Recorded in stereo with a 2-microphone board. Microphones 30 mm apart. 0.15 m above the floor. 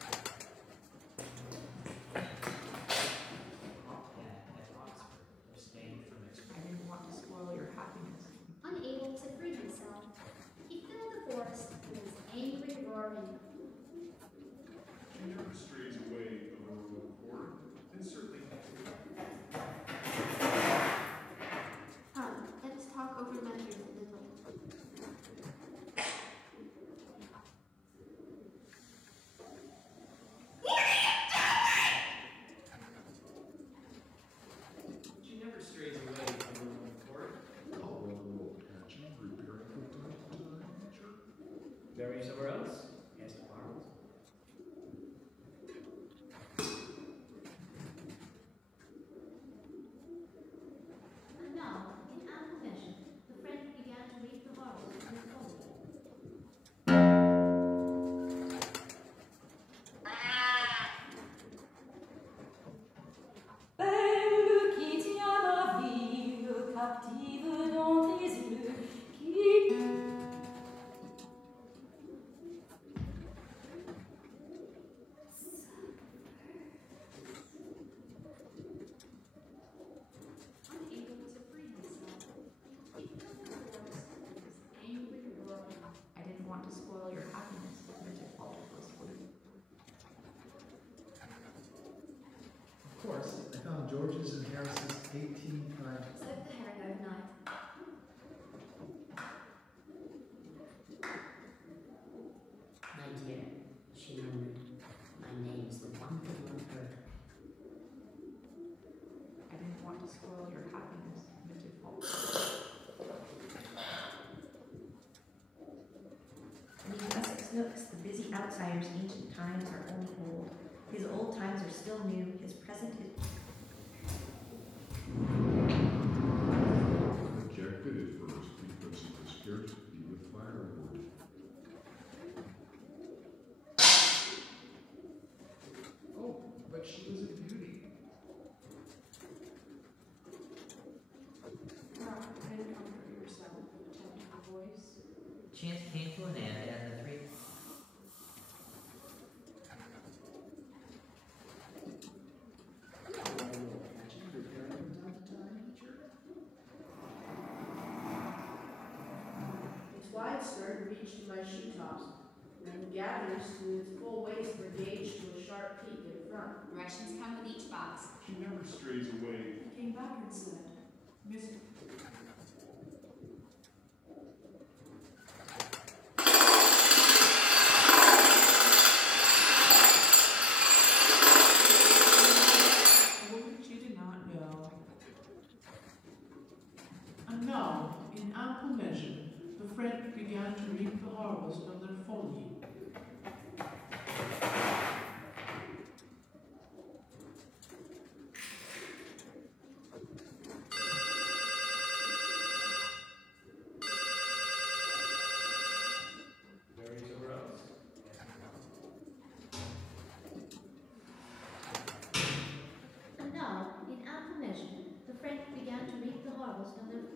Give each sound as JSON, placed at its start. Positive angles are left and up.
{"t": 1.2, "sound": "running footsteps", "side_deg": -80, "distance_m": 0.5}
{"t": 3.8, "sound": "a man speaking", "side_deg": -15, "distance_m": 1.9}
{"t": 6.5, "sound": "a woman speaking", "side_deg": 20, "distance_m": 1.1}
{"t": 8.6, "sound": "a woman speaking", "side_deg": 25, "distance_m": 2.0}
{"t": 15.1, "sound": "a man speaking", "side_deg": 10, "distance_m": 2.5}
{"t": 18.5, "sound": "footsteps", "side_deg": 60, "distance_m": 2.5}
{"t": 22.1, "sound": "a woman speaking", "side_deg": -25, "distance_m": 1.1}
{"t": 26.0, "sound": "tearing paper", "side_deg": -50, "distance_m": 0.7}
{"t": 30.6, "sound": "a shout", "side_deg": 25, "distance_m": 1.3}
{"t": 35.2, "sound": "a man speaking", "side_deg": -25, "distance_m": 2.0}
{"t": 37.6, "sound": "a man speaking", "side_deg": -10, "distance_m": 1.2}
{"t": 41.9, "sound": "a man speaking", "side_deg": -20, "distance_m": 1.8}
{"t": 46.6, "sound": "dishes clattering", "side_deg": -55, "distance_m": 1.5}
{"t": 51.4, "sound": "a woman speaking", "side_deg": 25, "distance_m": 1.5}
{"t": 56.9, "sound": "a guitar", "side_deg": -5, "distance_m": 1.0}
{"t": 60.0, "sound": "a cat meowing", "side_deg": -45, "distance_m": 0.6}
{"t": 63.8, "sound": "dripping", "side_deg": -20, "distance_m": 1.1}
{"t": 69.7, "sound": "a guitar", "side_deg": 10, "distance_m": 1.3}
{"t": 73.0, "sound": "a thud", "side_deg": -40, "distance_m": 2.0}
{"t": 75.3, "sound": "whispering", "side_deg": 65, "distance_m": 2.0}
{"t": 80.7, "sound": "a woman speaking", "side_deg": 25, "distance_m": 2.0}
{"t": 86.2, "sound": "a woman speaking", "side_deg": 25, "distance_m": 1.1}
{"t": 92.8, "sound": "a man speaking", "side_deg": -40, "distance_m": 1.6}
{"t": 96.2, "sound": "a woman speaking", "side_deg": 35, "distance_m": 1.6}
{"t": 97.5, "sound": "a clap", "side_deg": -15, "distance_m": 2.5}
{"t": 102.9, "sound": "a woman speaking", "side_deg": 10, "distance_m": 2.5}
{"t": 107.1, "sound": "a sliding door", "side_deg": 75, "distance_m": 1.9}
{"t": 109.5, "sound": "a woman speaking", "side_deg": 20, "distance_m": 1.2}
{"t": 112.0, "sound": "a gasp", "side_deg": -25, "distance_m": 1.3}
{"t": 116.8, "sound": "a woman speaking", "side_deg": 35, "distance_m": 2.0}
{"t": 123.2, "sound": "dripping", "side_deg": -15, "distance_m": 2.0}
{"t": 125.1, "sound": "snoring", "side_deg": 75, "distance_m": 3.0}
{"t": 127.2, "sound": "a man speaking", "side_deg": 5, "distance_m": 1.5}
{"t": 133.8, "sound": "breaking glass", "side_deg": 35, "distance_m": 2.0}
{"t": 136.1, "sound": "a woman speaking", "side_deg": -40, "distance_m": 1.5}
{"t": 142.0, "sound": "a woman speaking", "side_deg": -10, "distance_m": 1.6}
{"t": 145.5, "sound": "a man speaking", "side_deg": 40, "distance_m": 1.6}
{"t": 147.2, "sound": "a splash", "side_deg": 35, "distance_m": 3.0}
{"t": 153.1, "sound": "a man speaking", "side_deg": -10, "distance_m": 2.0}
{"t": 156.8, "sound": "a zipper", "side_deg": 20, "distance_m": 2.5}
{"t": 159.9, "sound": "a woman speaking", "side_deg": 60, "distance_m": 3.0}
{"t": 166.7, "sound": "a woman speaking", "side_deg": -15, "distance_m": 1.6}
{"t": 168.2, "sound": "a man speaking", "side_deg": -45, "distance_m": 2.0}
{"t": 169.6, "sound": "a woman speaking", "side_deg": 15, "distance_m": 1.7}
{"t": 176.2, "sound": "hammering", "side_deg": -45, "distance_m": 0.6}
{"t": 183.2, "sound": "a woman speaking", "side_deg": 10, "distance_m": 1.0}
{"t": 187.3, "sound": "a woman speaking", "side_deg": -5, "distance_m": 1.6}
{"t": 192.6, "sound": "footsteps", "side_deg": 80, "distance_m": 0.9}
{"t": 198.3, "sound": "crushing", "side_deg": 35, "distance_m": 2.0}
{"t": 200.7, "sound": "a ringtone", "side_deg": 35, "distance_m": 1.1}
{"t": 206.7, "sound": "a man speaking", "side_deg": 65, "distance_m": 3.0}
{"t": 209.5, "sound": "a rattle", "side_deg": -5, "distance_m": 1.9}
{"t": 213.2, "sound": "a woman speaking", "side_deg": 30, "distance_m": 2.0}